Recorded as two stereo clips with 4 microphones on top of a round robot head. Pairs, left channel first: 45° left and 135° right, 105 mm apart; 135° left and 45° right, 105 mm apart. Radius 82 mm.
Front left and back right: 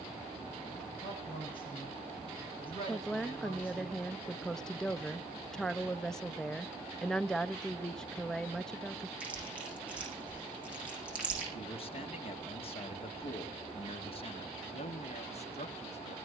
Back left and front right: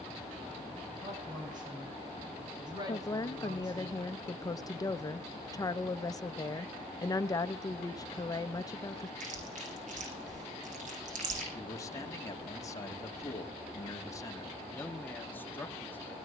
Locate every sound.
1.0 s a woman speaking: 5° left, 6.5 m
2.9 s a woman speaking: 125° left, 0.9 m
9.2 s chewing: 55° right, 9 m
11.5 s a man speaking: 75° left, 2 m
14.6 s a man speaking: 60° left, 1.7 m